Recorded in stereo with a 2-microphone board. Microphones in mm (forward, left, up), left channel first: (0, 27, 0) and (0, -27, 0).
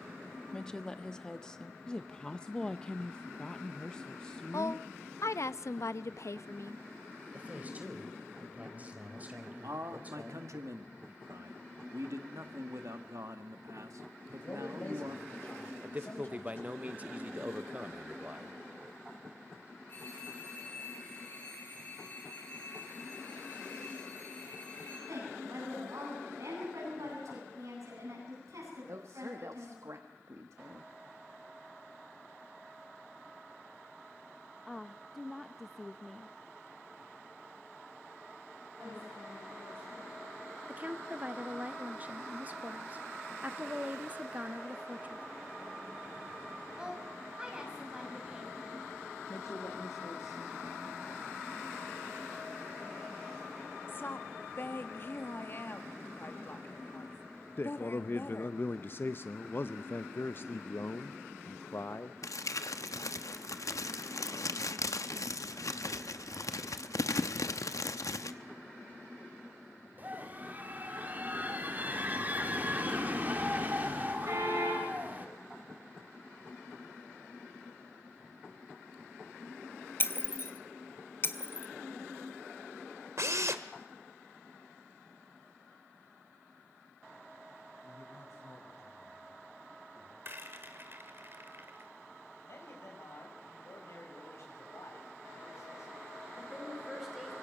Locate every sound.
0.5 s a woman speaking: 10° left (ahead or behind), 1.1 m
1.9 s a woman speaking: 15° left (ahead or behind), 0.7 m
4.5 s a woman speaking: 60° left (ahead or behind), 0.7 m
7.3 s a man speaking: 30° right (ahead or behind), 3.5 m
9.6 s a man speaking: 70° right (ahead or behind), 1.6 m
14.2 s a man speaking: 45° left (ahead or behind), 5 m
15.8 s a man speaking: 30° right (ahead or behind), 1.0 m
19.9 s a phone ringing: 40° left (ahead or behind), 8 m
25.1 s a woman speaking: 75° right (ahead or behind), 9 m
28.9 s a woman speaking: 60° right (ahead or behind), 1.3 m
34.7 s a woman speaking: centre (ahead or behind), 0.5 m
38.8 s a woman speaking: 55° right (ahead or behind), 6.5 m
40.7 s a woman speaking: 30° right (ahead or behind), 0.6 m
46.8 s a woman speaking: 15° right (ahead or behind), 5 m
49.3 s a woman speaking: 70° left (ahead or behind), 2.0 m
53.9 s a woman speaking: 40° left (ahead or behind), 1.6 m
57.6 s a man speaking: 40° left (ahead or behind), 0.6 m
60.5 s a man speaking: 55° left (ahead or behind), 0.7 m
62.2 s crumpling: 75° left (ahead or behind), 1.0 m
70.0 s a scream: 35° right (ahead or behind), 3 m
74.3 s a car horn: 70° right (ahead or behind), 7 m
80.0 s breaking glass: 45° left (ahead or behind), 0.9 m
83.2 s a drill: 60° right (ahead or behind), 1.1 m
87.8 s a man speaking: 65° left (ahead or behind), 6.5 m
90.2 s a rattle: 45° right (ahead or behind), 2.0 m
92.4 s a man speaking: 55° left (ahead or behind), 5.5 m
96.4 s a woman speaking: 5° right (ahead or behind), 5.5 m